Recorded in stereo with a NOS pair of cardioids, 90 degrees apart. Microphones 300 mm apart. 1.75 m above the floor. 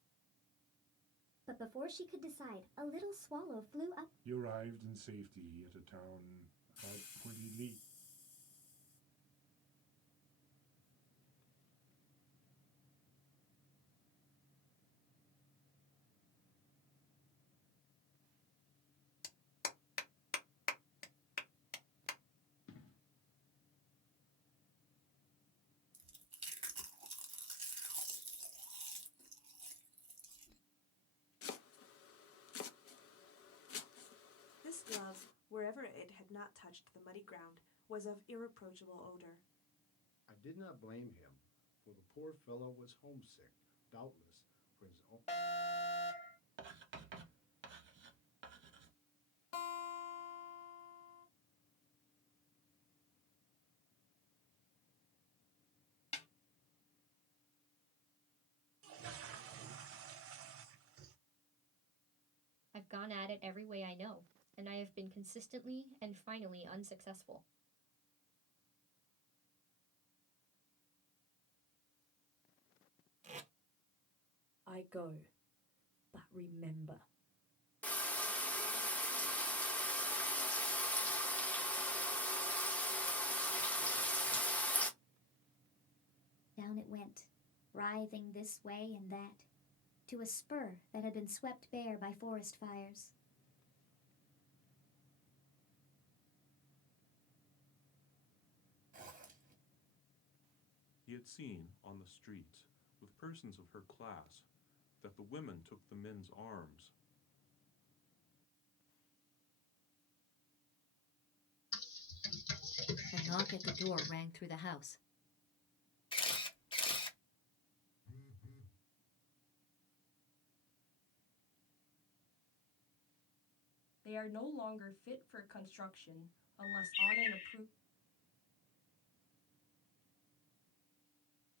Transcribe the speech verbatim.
But before she could decide, a little swallow flew up. You arrived in safety at a town about twenty leagues. This glove, wherever it had not touched the muddy ground, was of irreproachable odor. I did not blame him, for the poor fellow was homesick, doubtless, for his own... I've gone at it every way I know, and I have been consistently and finally unsuccessful. I go, but remember. Down it went, writhing this way and that, to a spur that had been swept bare by forest fires. He had seen on the streets, with persons of her class, that the women took the men's arms. A knock at the door rang through the house. They are no longer fit for construction unless on an approved...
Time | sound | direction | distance
1.5 | a woman speaking | 15° right | 0.8 m
4.2 | a man speaking | 55° right | 0.7 m
6.8 | a hiss | 60° left | 1.2 m
19.2 | a clap | 35° left | 0.9 m
22.7 | an explosion | 55° left | 0.8 m
25.9 | chewing | 20° right | 1.2 m
31.4 | chopping | 55° left | 0.6 m
34.6 | a woman speaking | 50° left | 1.0 m
40.3 | a man speaking | 50° left | 1.0 m
45.3 | an alarm | 25° left | 1.1 m
46.6 | writing | 40° right | 0.8 m
49.5 | a guitar | 60° left | 1.0 m
56.1 | a snare drum | 25° left | 0.7 m
58.8 | a toilet flushing | 50° right | 0.5 m
62.7 | a woman speaking | 25° right | 0.8 m
73.2 | tape being pulled | 25° right | 0.6 m
74.7 | a woman speaking | 5° right | 1.1 m
77.8 | frying | 5° left | 0.9 m
86.6 | a woman speaking | 30° left | 0.9 m
98.9 | a zipper | 30° right | 1.0 m
101.1 | a man speaking | 50° left | 0.6 m
111.7 | typing on a keyboard | 55° left | 1.3 m
113.1 | a woman speaking | 40° left | 0.6 m
116.1 | a camera shutter | 20° left | 0.8 m
118.0 | a phone buzzing | 50° left | 0.8 m
124.0 | a woman speaking | 60° left | 1.2 m
126.6 | a bird | 60° left | 0.7 m